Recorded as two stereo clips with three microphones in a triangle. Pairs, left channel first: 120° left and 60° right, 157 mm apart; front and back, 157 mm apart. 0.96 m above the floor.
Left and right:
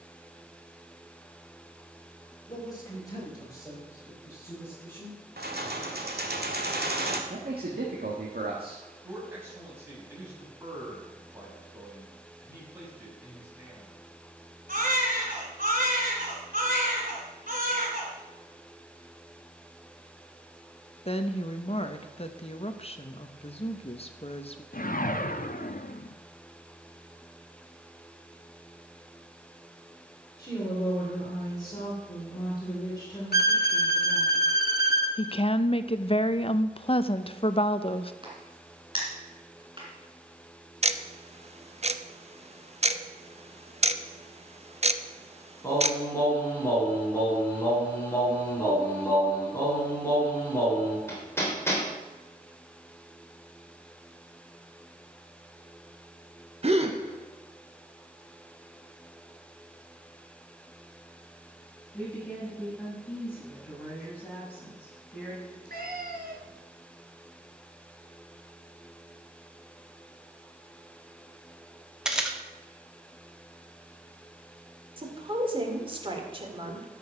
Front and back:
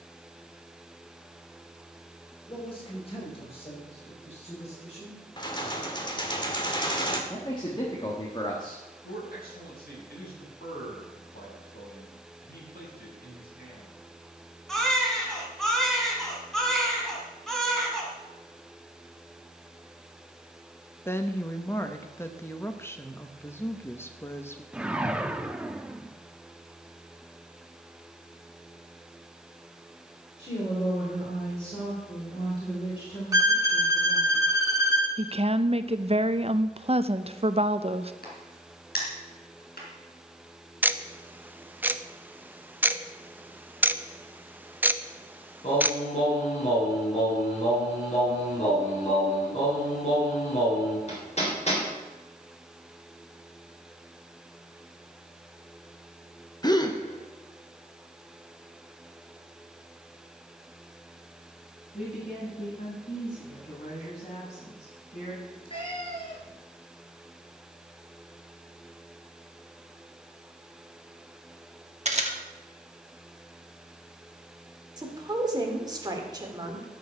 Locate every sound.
2.5 s a man speaking: 55° left, 5.5 m; by 5.2 s 45° left, 6 m
5.4 s keys jangling: 60° right, 1.7 m
7.3 s a man speaking: 60° right, 1.9 m
9.0 s a man speaking: 15° left, 5.5 m
14.7 s a baby crying: 85° right, 3 m
21.1 s a woman speaking: 75° left, 1.0 m
24.7 s a whoosh: 100° left, 0.6 m
30.4 s a woman speaking: 55° left, 3 m
33.3 s a violin: 110° left, 1.5 m
35.2 s a woman speaking: 155° left, 0.5 m
38.2 s a crack: straight ahead, 3.5 m
40.8 s ticking: 100° right, 0.5 m
45.6 s singing: 45° left, 4.5 m
51.1 s hammering: 45° left, 3.5 m
56.6 s a gasp: 50° right, 1.1 m
61.9 s a woman speaking: 40° left, 7.5 m
65.4 s a cat meowing: 55° right, 2.5 m
72.0 s a camera shutter: 145° right, 1.5 m
75.0 s a woman speaking: 115° right, 2.5 m